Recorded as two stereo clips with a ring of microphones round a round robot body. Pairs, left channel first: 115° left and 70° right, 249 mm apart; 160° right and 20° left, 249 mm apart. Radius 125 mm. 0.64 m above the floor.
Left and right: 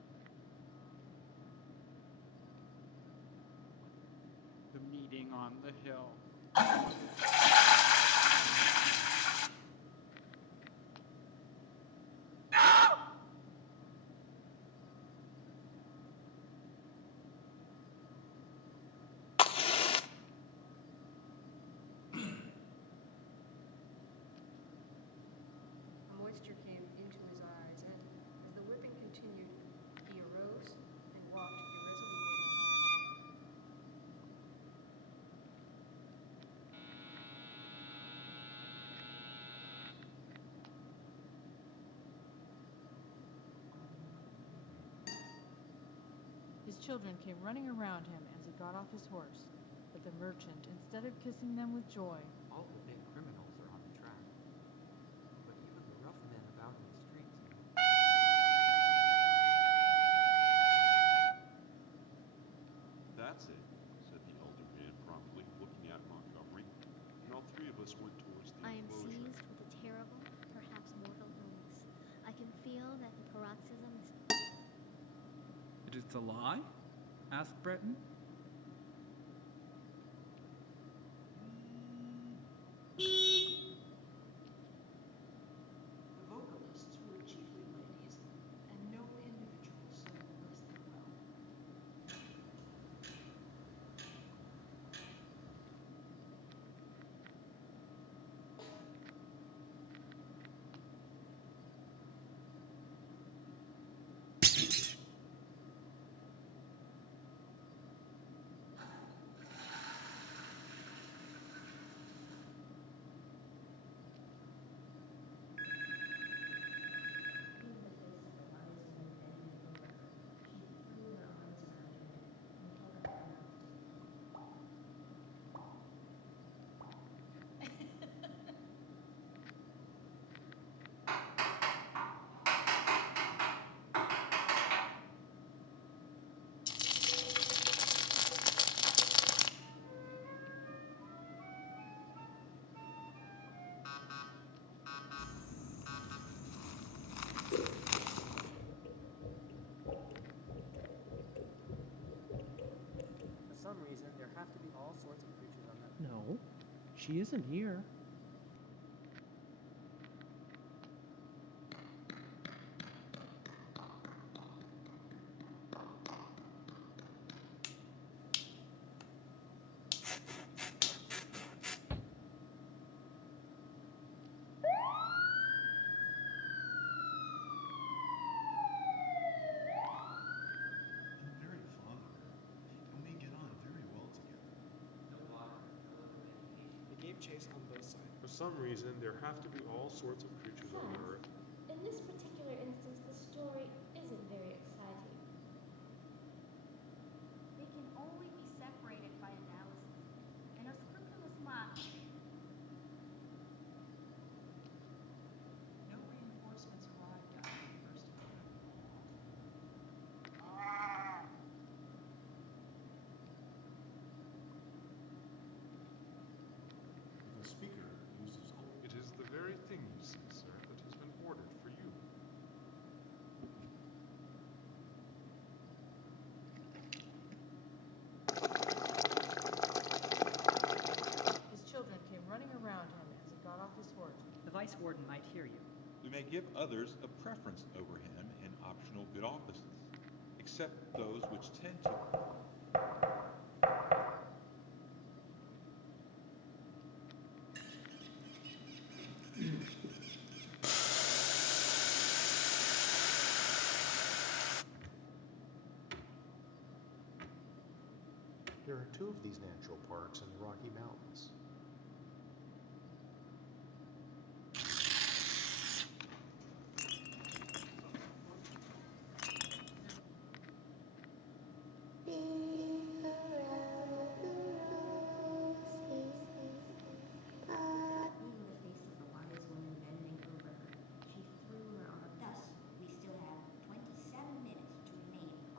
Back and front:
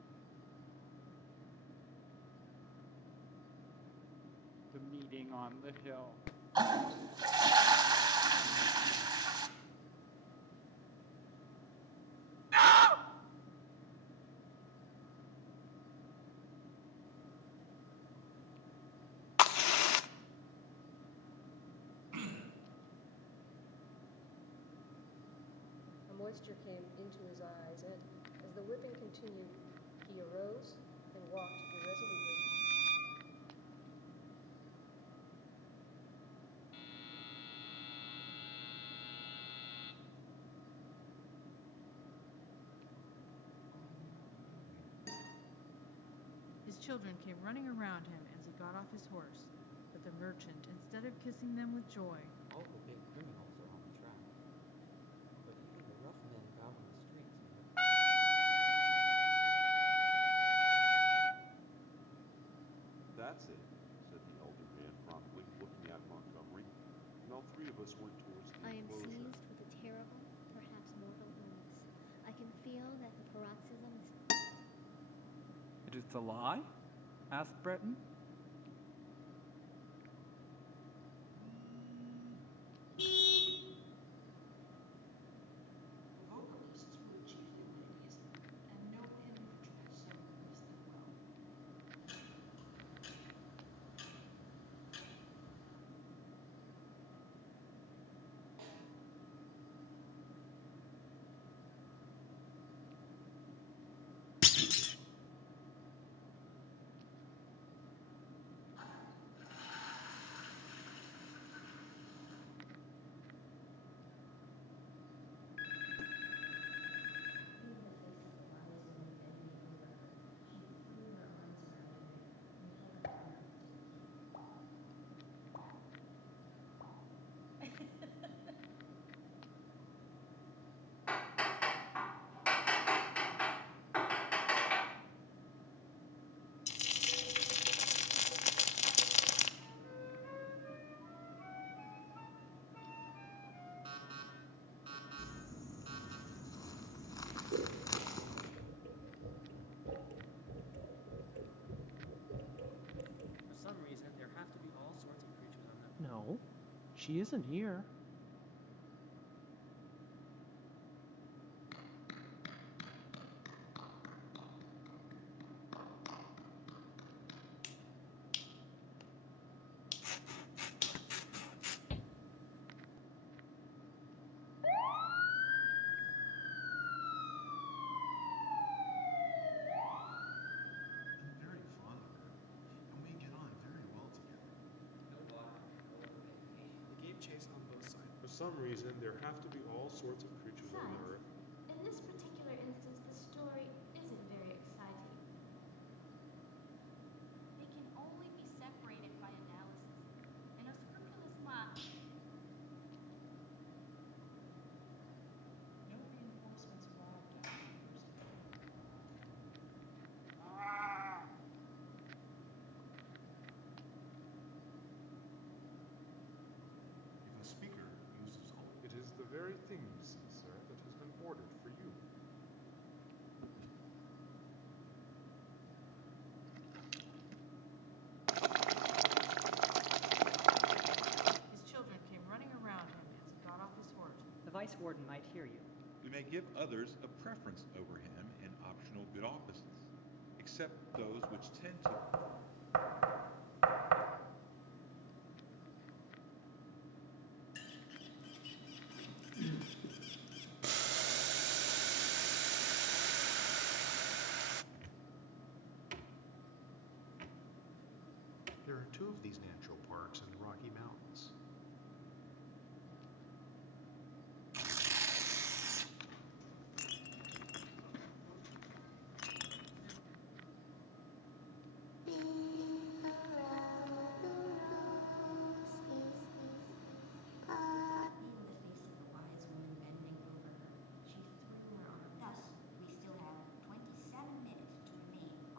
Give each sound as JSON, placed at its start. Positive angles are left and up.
{"t": 4.7, "sound": "a woman speaking", "azimuth_deg": 105, "distance_m": 1.0}
{"t": 6.5, "sound": "a toilet flushing", "azimuth_deg": 95, "distance_m": 1.1}
{"t": 12.5, "sound": "a scream", "azimuth_deg": -20, "distance_m": 0.8}
{"t": 19.4, "sound": "a crack", "azimuth_deg": 180, "distance_m": 0.6}
{"t": 22.1, "sound": "throat clearing", "azimuth_deg": 40, "distance_m": 5.0}
{"t": 26.1, "sound": "a woman speaking", "azimuth_deg": -85, "distance_m": 2.0}
{"t": 31.4, "sound": "a violin", "azimuth_deg": -35, "distance_m": 1.9}
{"t": 36.7, "sound": "a buzzer", "azimuth_deg": -150, "distance_m": 1.6}
{"t": 43.7, "sound": "a man speaking", "azimuth_deg": -100, "distance_m": 7.5}
{"t": 45.1, "sound": "a guitar", "azimuth_deg": 120, "distance_m": 9.0}
{"t": 46.7, "sound": "a woman speaking", "azimuth_deg": 175, "distance_m": 0.7}
{"t": 52.5, "sound": "a man speaking", "azimuth_deg": 90, "distance_m": 2.0}
{"t": 57.8, "sound": "a trumpet", "azimuth_deg": -70, "distance_m": 0.6}
{"t": 63.2, "sound": "a man speaking", "azimuth_deg": 100, "distance_m": 1.5}
{"t": 68.6, "sound": "a woman speaking", "azimuth_deg": 150, "distance_m": 0.9}
{"t": 74.3, "sound": "a guitar", "azimuth_deg": -155, "distance_m": 1.1}
{"t": 75.9, "sound": "a man speaking", "azimuth_deg": -55, "distance_m": 0.7}
{"t": 81.3, "sound": "a phone buzzing", "azimuth_deg": -5, "distance_m": 5.0}
{"t": 83.0, "sound": "a car horn", "azimuth_deg": -160, "distance_m": 3.0}
{"t": 86.2, "sound": "a woman speaking", "azimuth_deg": 20, "distance_m": 6.0}
{"t": 92.0, "sound": "ticking", "azimuth_deg": -120, "distance_m": 6.0}
{"t": 98.6, "sound": "a snare drum", "azimuth_deg": 40, "distance_m": 8.0}
{"t": 104.4, "sound": "a clunk", "azimuth_deg": -120, "distance_m": 0.8}
{"t": 108.8, "sound": "a toilet flushing", "azimuth_deg": -115, "distance_m": 5.0}
{"t": 115.6, "sound": "a phone ringing", "azimuth_deg": -125, "distance_m": 5.5}
{"t": 117.6, "sound": "a woman speaking", "azimuth_deg": 155, "distance_m": 4.5}
{"t": 123.0, "sound": "a pop", "azimuth_deg": -110, "distance_m": 3.5}
{"t": 127.6, "sound": "a giggle", "azimuth_deg": 105, "distance_m": 3.5}
{"t": 131.1, "sound": "hammering", "azimuth_deg": -75, "distance_m": 1.2}
{"t": 136.7, "sound": "frying", "azimuth_deg": 170, "distance_m": 1.0}
{"t": 139.6, "sound": "a flute", "azimuth_deg": -75, "distance_m": 6.0}
{"t": 143.8, "sound": "an alarm", "azimuth_deg": 90, "distance_m": 5.5}
{"t": 145.2, "sound": "crumpling", "azimuth_deg": 125, "distance_m": 2.5}
{"t": 147.5, "sound": "scissors", "azimuth_deg": 70, "distance_m": 3.5}
{"t": 153.5, "sound": "a man speaking", "azimuth_deg": -140, "distance_m": 1.3}
{"t": 156.0, "sound": "a woman speaking", "azimuth_deg": -65, "distance_m": 0.6}
{"t": 161.7, "sound": "a clap", "azimuth_deg": 180, "distance_m": 6.5}
{"t": 167.6, "sound": "a finger snap", "azimuth_deg": 140, "distance_m": 1.4}
{"t": 170.0, "sound": "scissors", "azimuth_deg": -160, "distance_m": 0.8}
{"t": 171.9, "sound": "a shout", "azimuth_deg": -140, "distance_m": 0.7}
{"t": 174.6, "sound": "a siren", "azimuth_deg": -165, "distance_m": 2.0}
{"t": 181.2, "sound": "a man speaking", "azimuth_deg": 175, "distance_m": 4.0}
{"t": 185.1, "sound": "a man speaking", "azimuth_deg": -105, "distance_m": 8.0}
{"t": 186.9, "sound": "a man speaking", "azimuth_deg": 175, "distance_m": 2.0}
{"t": 188.2, "sound": "a man speaking", "azimuth_deg": 155, "distance_m": 1.9}
{"t": 190.6, "sound": "a woman speaking", "azimuth_deg": -135, "distance_m": 2.5}
{"t": 197.6, "sound": "a woman speaking", "azimuth_deg": 30, "distance_m": 4.0}
{"t": 201.8, "sound": "a clunk", "azimuth_deg": 110, "distance_m": 5.0}
{"t": 205.9, "sound": "a woman speaking", "azimuth_deg": 140, "distance_m": 4.5}
{"t": 207.4, "sound": "a sliding door", "azimuth_deg": -95, "distance_m": 7.5}
{"t": 210.4, "sound": "a cat meowing", "azimuth_deg": -60, "distance_m": 1.9}
{"t": 217.2, "sound": "a man speaking", "azimuth_deg": 40, "distance_m": 4.0}
{"t": 218.8, "sound": "a man speaking", "azimuth_deg": 100, "distance_m": 1.9}
{"t": 223.4, "sound": "chewing", "azimuth_deg": -10, "distance_m": 0.7}
{"t": 228.3, "sound": "boiling", "azimuth_deg": 35, "distance_m": 0.6}
{"t": 231.5, "sound": "a woman speaking", "azimuth_deg": 40, "distance_m": 2.5}
{"t": 234.5, "sound": "a man speaking", "azimuth_deg": 115, "distance_m": 1.4}
{"t": 236.0, "sound": "a man speaking", "azimuth_deg": 60, "distance_m": 1.4}
{"t": 240.9, "sound": "knocking", "azimuth_deg": -5, "distance_m": 3.0}
{"t": 247.6, "sound": "a bird", "azimuth_deg": -120, "distance_m": 3.0}
{"t": 250.6, "sound": "boiling", "azimuth_deg": 70, "distance_m": 0.5}
{"t": 254.7, "sound": "a cupboard door", "azimuth_deg": -30, "distance_m": 1.2}
{"t": 258.7, "sound": "a man speaking", "azimuth_deg": -140, "distance_m": 1.9}
{"t": 264.5, "sound": "tearing paper", "azimuth_deg": -55, "distance_m": 1.0}
{"t": 266.0, "sound": "a clink", "azimuth_deg": 160, "distance_m": 0.5}
{"t": 272.1, "sound": "singing", "azimuth_deg": -130, "distance_m": 1.8}
{"t": 278.2, "sound": "a woman speaking", "azimuth_deg": 30, "distance_m": 6.0}
{"t": 282.2, "sound": "a woman speaking", "azimuth_deg": 175, "distance_m": 6.0}